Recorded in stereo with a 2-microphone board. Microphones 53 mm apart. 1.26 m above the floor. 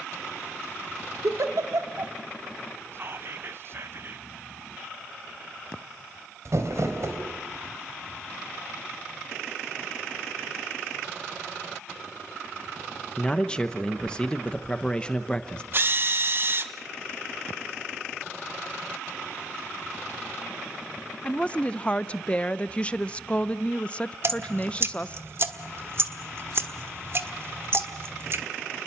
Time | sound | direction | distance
1.2 | a giggle | 75° right (ahead or behind) | 1.9 m
2.9 | whispering | 50° right (ahead or behind) | 0.7 m
6.5 | crumpling | 60° right (ahead or behind) | 3 m
13.2 | a man speaking | 15° left (ahead or behind) | 1.0 m
15.7 | a drill | 45° right (ahead or behind) | 1.1 m
21.2 | a woman speaking | 20° left (ahead or behind) | 0.6 m
24.2 | dripping | 50° right (ahead or behind) | 1.4 m